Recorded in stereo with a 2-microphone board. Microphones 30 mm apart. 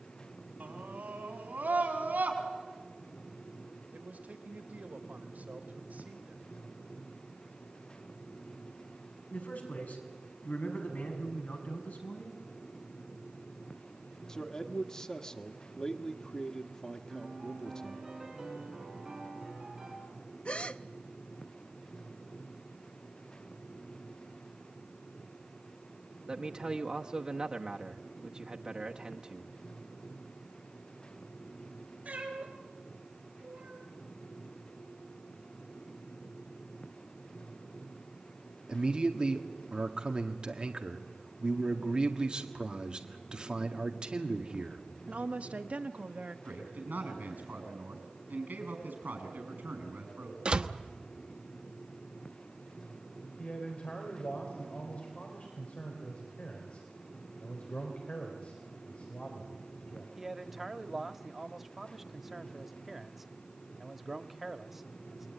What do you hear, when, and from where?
0.6 s a scream: 70° right (ahead or behind), 4.5 m; by 2.4 s 75° right (ahead or behind), 5.5 m
3.9 s a man speaking: 60° right (ahead or behind), 3.5 m
9.3 s a man speaking: 65° left (ahead or behind), 5.5 m
14.3 s a man speaking: 20° left (ahead or behind), 1.3 m
17.1 s a piano: 10° right (ahead or behind), 7 m
20.4 s a gasp: 40° left (ahead or behind), 0.6 m
26.3 s a man speaking: 30° right (ahead or behind), 1.1 m
32.0 s a cat meowing: 50° right (ahead or behind), 4.5 m
38.7 s a man speaking: 30° right (ahead or behind), 1.7 m
45.1 s a woman speaking: 50° right (ahead or behind), 1.4 m
46.5 s a man speaking: 80° right, 7 m
50.5 s a door slam: 35° right (ahead or behind), 0.9 m
53.4 s a man speaking: 45° left (ahead or behind), 4 m
60.2 s a man speaking: 10° right (ahead or behind), 1.2 m